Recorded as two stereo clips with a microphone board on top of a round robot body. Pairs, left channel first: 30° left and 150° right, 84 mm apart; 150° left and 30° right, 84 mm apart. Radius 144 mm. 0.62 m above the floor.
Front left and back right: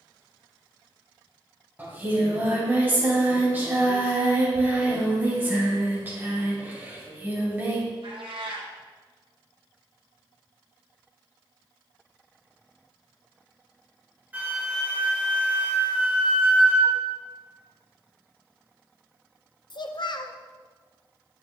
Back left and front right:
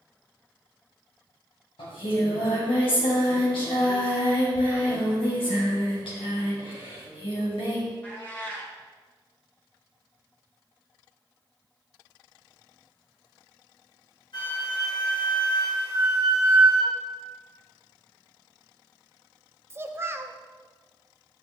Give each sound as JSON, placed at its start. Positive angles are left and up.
{"t": 1.8, "sound": "singing", "azimuth_deg": 140, "distance_m": 2.5}
{"t": 8.0, "sound": "a cat meowing", "azimuth_deg": -140, "distance_m": 1.6}
{"t": 14.3, "sound": "a flute", "azimuth_deg": 140, "distance_m": 3.0}
{"t": 19.7, "sound": "a child speaking", "azimuth_deg": 25, "distance_m": 1.0}